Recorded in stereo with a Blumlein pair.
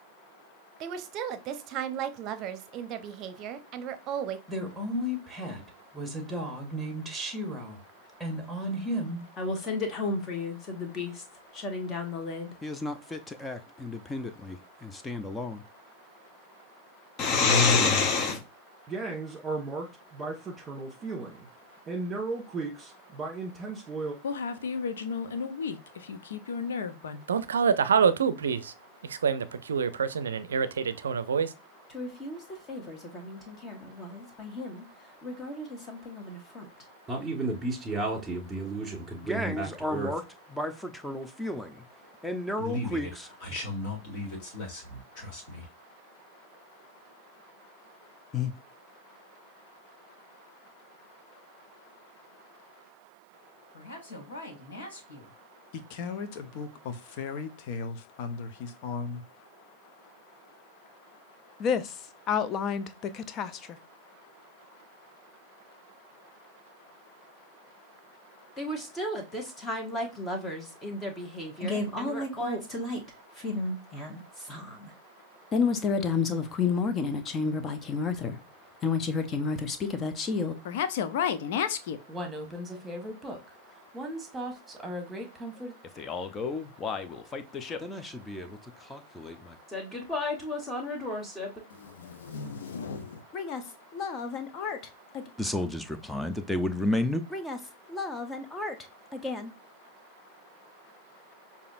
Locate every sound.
0.8 s a woman speaking: 35° right, 0.8 m
4.5 s a woman speaking: straight ahead, 1.6 m
9.4 s a woman speaking: 30° left, 1.4 m
12.6 s a man speaking: 15° left, 0.6 m
17.2 s snoring: 35° left, 1.0 m
18.9 s a man speaking: 20° right, 1.5 m
24.2 s a woman speaking: 65° left, 0.7 m
27.3 s a man speaking: 70° right, 0.5 m
31.9 s a woman speaking: 30° left, 1.7 m
37.1 s a man speaking: 15° right, 1.8 m
39.2 s a man speaking: 5° left, 0.8 m
42.6 s a man speaking: 50° left, 2 m
48.3 s breathing: 25° left, 0.7 m
53.7 s a woman speaking: 65° left, 1.9 m
55.7 s a man speaking: 45° left, 0.8 m
61.6 s a woman speaking: 35° left, 0.6 m
68.6 s a woman speaking: 20° left, 1.3 m
71.6 s a woman speaking: 20° left, 1.4 m
75.5 s a woman speaking: 25° left, 0.8 m
80.7 s a woman speaking: 55° left, 0.6 m
82.1 s a woman speaking: 10° right, 1.6 m
85.8 s a man speaking: 25° left, 0.7 m
87.8 s a man speaking: 10° left, 0.8 m
89.7 s a woman speaking: 15° left, 1.6 m
91.7 s tape being pulled: 65° left, 0.6 m
93.3 s a woman speaking: 35° left, 1.0 m
95.4 s a man speaking: 5° left, 0.6 m
97.3 s a woman speaking: 15° left, 0.8 m